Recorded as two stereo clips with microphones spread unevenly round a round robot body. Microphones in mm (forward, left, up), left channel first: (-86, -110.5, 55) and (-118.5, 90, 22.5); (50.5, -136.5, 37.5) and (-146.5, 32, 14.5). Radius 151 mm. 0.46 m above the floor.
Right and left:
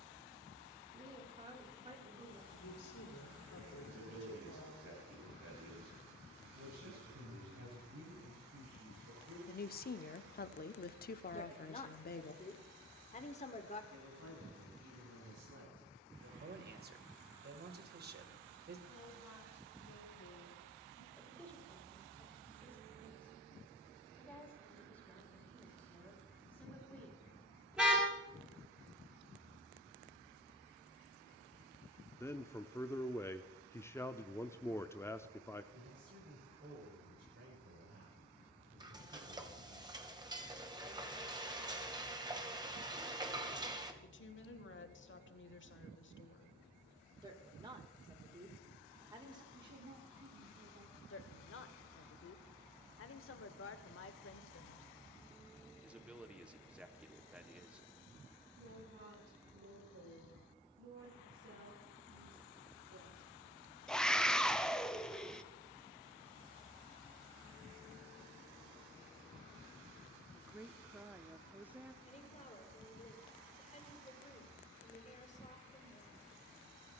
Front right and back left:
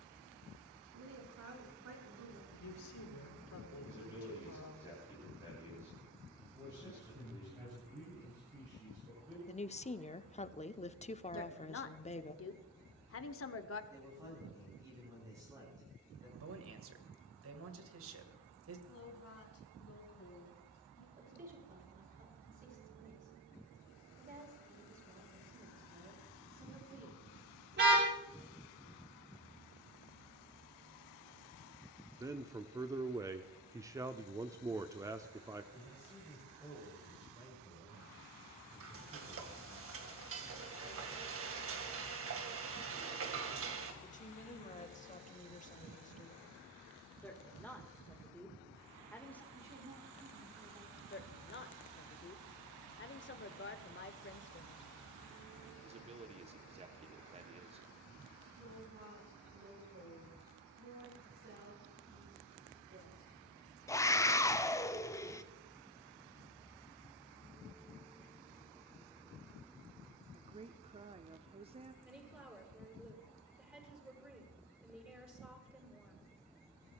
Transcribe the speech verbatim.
Those lilies, exactly what that is. Those cesspitodes have a breeding species of great... The new senior, Huntley, lived too far out for his bagel. Dude. Having some regard... They were fighting though, even when they slept. The poet answered. They wanted his ship. His... Oh, that lovely. But the bishop often is this. Gaz and his wife are coming tomorrow. Some agreed. Then from further away, he shouted once more to ask if I... Did I see his bow and his rifle aloft? It was simple. The two men in red stopped on either side of this door. Certainly not, said the dude. Having some... You should not come until about... Certainly not, said the dude. Having some regard for my friend's wishes. His ability as executive, that is. Oh, that lovely. Lord Zed is this. A great cry of Hosanna. Many flowers were in bloom. The petals were green, and the air soft and warm.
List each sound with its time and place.
0.9 s a woman speaking: 160° left, 5.5 m; by 2.7 s 155° left, 6.5 m
2.5 s a woman speaking: 55° right, 5.5 m
3.8 s a man speaking: 60° left, 9 m
6.5 s a man speaking: 65° left, 7.5 m
9.5 s a woman speaking: 95° right, 0.8 m
11.3 s a woman speaking: 20° right, 1.3 m
13.9 s a man speaking: 60° left, 9.5 m
16.4 s a man speaking: 115° left, 2 m
18.9 s a woman speaking: 70° right, 4 m
21.2 s a woman speaking: 165° right, 8 m
27.7 s a car horn: 175° right, 8 m
32.2 s a man speaking: 165° right, 0.8 m
35.7 s a man speaking: 60° left, 8.5 m
38.8 s frying: 165° left, 2.5 m
44.0 s a woman speaking: 100° right, 2 m
47.2 s a woman speaking: 45° left, 1.8 m
49.5 s a woman speaking: 75° left, 2.5 m
51.1 s a woman speaking: 85° right, 1.5 m
55.8 s a man speaking: 160° left, 1.3 m
58.6 s a woman speaking: 80° left, 9 m
63.9 s a scream: 30° left, 0.7 m
70.3 s a woman speaking: 150° left, 0.8 m
72.0 s a woman speaking: 140° right, 6 m